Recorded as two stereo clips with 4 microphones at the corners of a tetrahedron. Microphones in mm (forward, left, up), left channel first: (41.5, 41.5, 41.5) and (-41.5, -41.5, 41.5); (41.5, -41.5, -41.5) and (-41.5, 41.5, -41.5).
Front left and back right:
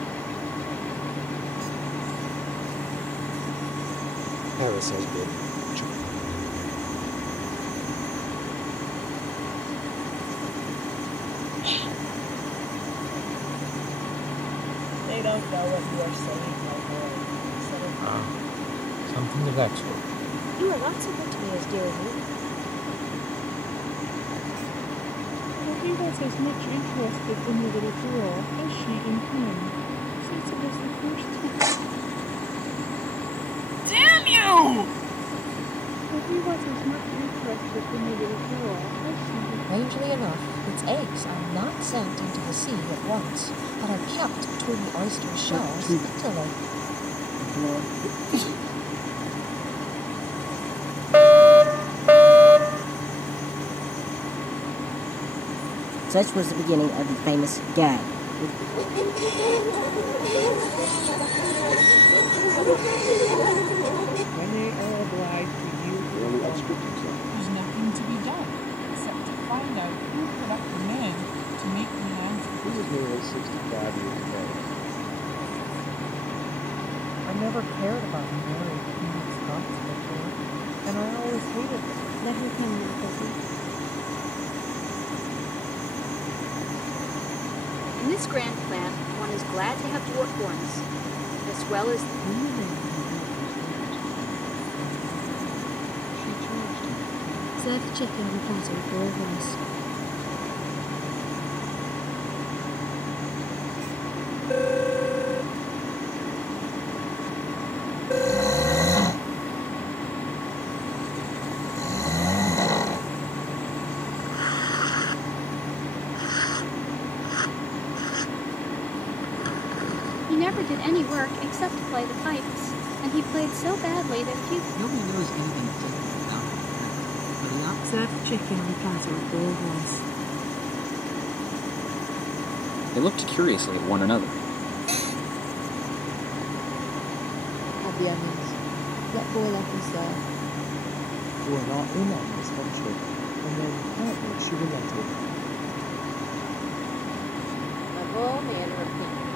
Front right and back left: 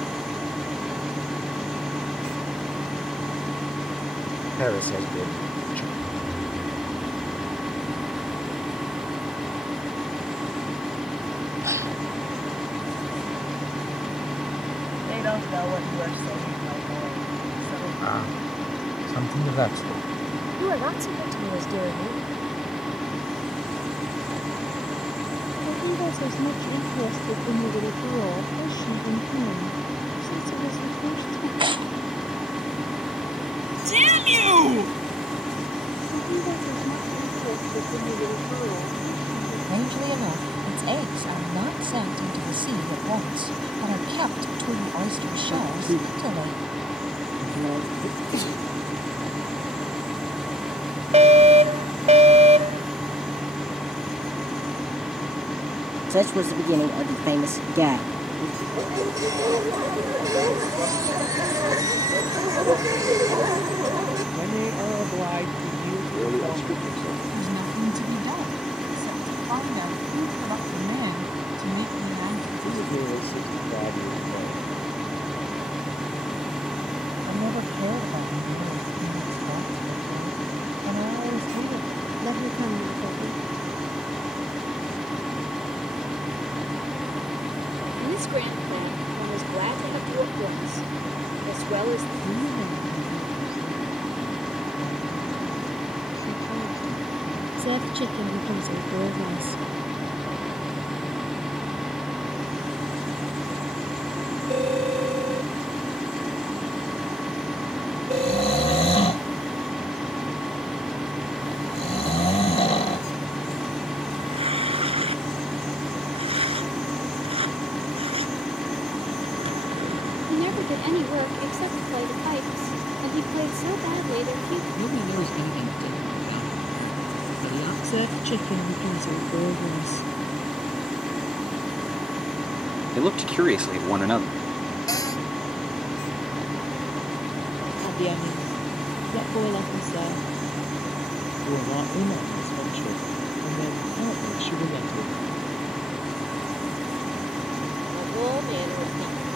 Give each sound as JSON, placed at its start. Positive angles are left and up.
{"t": 4.6, "sound": "a man speaking", "azimuth_deg": -120}
{"t": 6.0, "sound": "an explosion", "azimuth_deg": 75}
{"t": 11.6, "sound": "a gasp", "azimuth_deg": -160}
{"t": 15.1, "sound": "a woman speaking", "azimuth_deg": -150}
{"t": 18.0, "sound": "a man speaking", "azimuth_deg": -100}
{"t": 20.6, "sound": "a woman speaking", "azimuth_deg": -165}
{"t": 25.6, "sound": "a woman speaking", "azimuth_deg": 10}
{"t": 31.6, "sound": "tearing paper", "azimuth_deg": 165}
{"t": 33.9, "sound": "a shout", "azimuth_deg": 145}
{"t": 36.1, "sound": "a woman speaking", "azimuth_deg": -80}
{"t": 39.7, "sound": "a woman speaking", "azimuth_deg": 180}
{"t": 45.5, "sound": "a man speaking", "azimuth_deg": 140}
{"t": 48.0, "sound": "a sneeze", "azimuth_deg": -95}
{"t": 51.1, "sound": "a fire alarm", "azimuth_deg": 150}
{"t": 56.1, "sound": "a man speaking", "azimuth_deg": 180}
{"t": 58.6, "sound": "a squeak", "azimuth_deg": 75}
{"t": 64.3, "sound": "a man speaking", "azimuth_deg": 65}
{"t": 66.0, "sound": "a man speaking", "azimuth_deg": 40}
{"t": 67.3, "sound": "a woman speaking", "azimuth_deg": -170}
{"t": 72.6, "sound": "a man speaking", "azimuth_deg": -10}
{"t": 77.3, "sound": "a woman speaking", "azimuth_deg": 155}
{"t": 82.2, "sound": "a woman speaking", "azimuth_deg": 75}
{"t": 88.0, "sound": "a woman speaking", "azimuth_deg": 130}
{"t": 92.2, "sound": "a woman speaking", "azimuth_deg": 15}
{"t": 97.6, "sound": "a woman speaking", "azimuth_deg": 95}
{"t": 104.5, "sound": "a phone ringing", "azimuth_deg": 120}
{"t": 108.1, "sound": "snoring", "azimuth_deg": -20}
{"t": 114.2, "sound": "tearing paper", "azimuth_deg": 100}
{"t": 120.3, "sound": "a woman speaking", "azimuth_deg": 140}
{"t": 124.8, "sound": "a man speaking", "azimuth_deg": -80}
{"t": 127.8, "sound": "a woman speaking", "azimuth_deg": -30}
{"t": 132.9, "sound": "a man speaking", "azimuth_deg": 60}
{"t": 134.9, "sound": "a cupboard door", "azimuth_deg": -105}
{"t": 137.8, "sound": "a woman speaking", "azimuth_deg": -15}
{"t": 141.4, "sound": "a woman speaking", "azimuth_deg": -20}
{"t": 147.9, "sound": "a woman speaking", "azimuth_deg": 105}